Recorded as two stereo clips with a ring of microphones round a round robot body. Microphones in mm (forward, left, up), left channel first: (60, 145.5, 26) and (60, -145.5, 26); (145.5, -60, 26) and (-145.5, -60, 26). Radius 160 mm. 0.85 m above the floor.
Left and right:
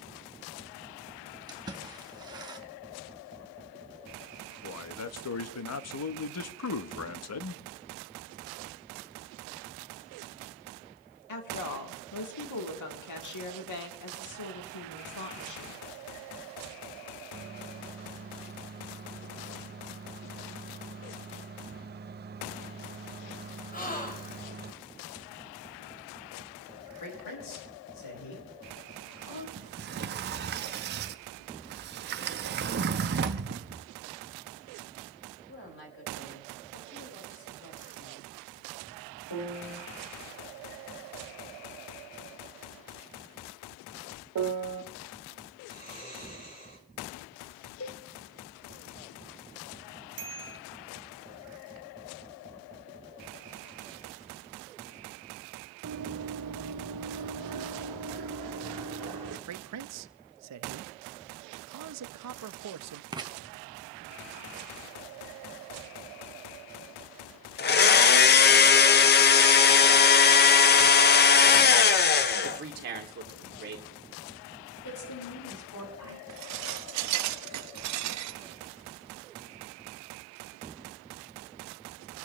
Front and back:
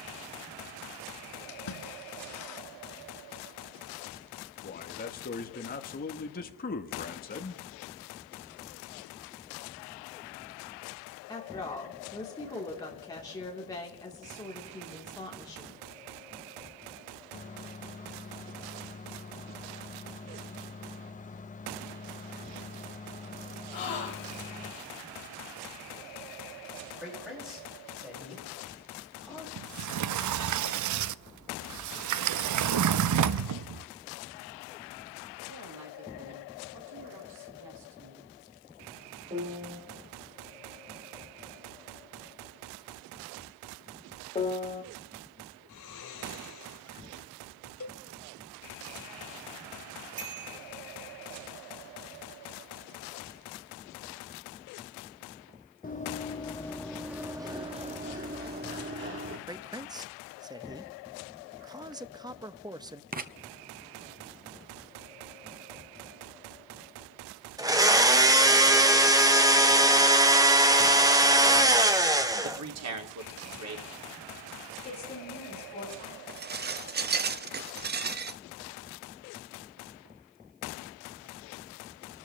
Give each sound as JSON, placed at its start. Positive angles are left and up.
{"t": 1.5, "sound": "a splash", "azimuth_deg": -15, "distance_m": 2.5}
{"t": 4.6, "sound": "a man speaking", "azimuth_deg": 60, "distance_m": 1.0}
{"t": 11.3, "sound": "a woman speaking", "azimuth_deg": 80, "distance_m": 3.0}
{"t": 17.3, "sound": "a microwave", "azimuth_deg": -50, "distance_m": 0.8}
{"t": 23.7, "sound": "a gasp", "azimuth_deg": 30, "distance_m": 2.0}
{"t": 27.0, "sound": "a man speaking", "azimuth_deg": 90, "distance_m": 5.5}
{"t": 29.6, "sound": "a sliding door", "azimuth_deg": -150, "distance_m": 0.5}
{"t": 35.5, "sound": "a woman speaking", "azimuth_deg": 145, "distance_m": 5.0}
{"t": 39.3, "sound": "a piano", "azimuth_deg": 110, "distance_m": 3.0}
{"t": 44.4, "sound": "a piano", "azimuth_deg": -65, "distance_m": 1.8}
{"t": 45.7, "sound": "snoring", "azimuth_deg": 30, "distance_m": 4.5}
{"t": 47.8, "sound": "a cowbell", "azimuth_deg": 50, "distance_m": 1.0}
{"t": 50.2, "sound": "a bicycle bell", "azimuth_deg": -145, "distance_m": 3.5}
{"t": 55.8, "sound": "running footsteps", "azimuth_deg": -55, "distance_m": 1.6}
{"t": 59.5, "sound": "a man speaking", "azimuth_deg": -105, "distance_m": 0.7}
{"t": 63.1, "sound": "writing", "azimuth_deg": -155, "distance_m": 1.1}
{"t": 67.6, "sound": "a blender", "azimuth_deg": 110, "distance_m": 0.8}
{"t": 72.4, "sound": "a man speaking", "azimuth_deg": -150, "distance_m": 2.5}
{"t": 74.8, "sound": "a woman speaking", "azimuth_deg": 70, "distance_m": 8.5}
{"t": 76.3, "sound": "dishes clattering", "azimuth_deg": -125, "distance_m": 0.8}